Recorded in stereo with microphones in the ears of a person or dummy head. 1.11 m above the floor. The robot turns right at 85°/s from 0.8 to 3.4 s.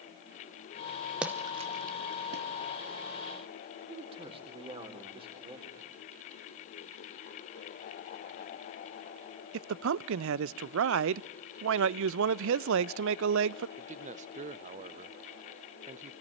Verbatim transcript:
If the Pumpkinhead is to ride, why not use one of his legs to make a leg for... It did not stir, however, and he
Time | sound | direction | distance
1.2 | a splash | centre (ahead or behind) | 0.9 m
3.9 | a man speaking | 25° right (ahead or behind) | 3.5 m
9.5 | a man speaking | 65° right (ahead or behind) | 0.5 m
13.8 | a man speaking | 30° right (ahead or behind) | 0.5 m